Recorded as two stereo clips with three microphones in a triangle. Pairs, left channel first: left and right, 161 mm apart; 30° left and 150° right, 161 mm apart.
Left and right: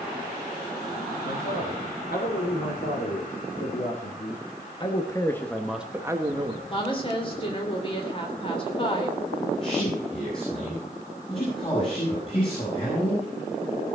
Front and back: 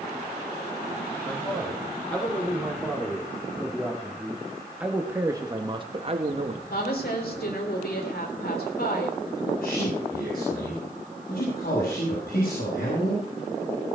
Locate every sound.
1.2 s a man speaking: 100° left, 4 m; by 6.6 s 130° right, 1.4 m
6.7 s a woman speaking: 35° left, 3 m
9.6 s a man speaking: 35° left, 6.5 m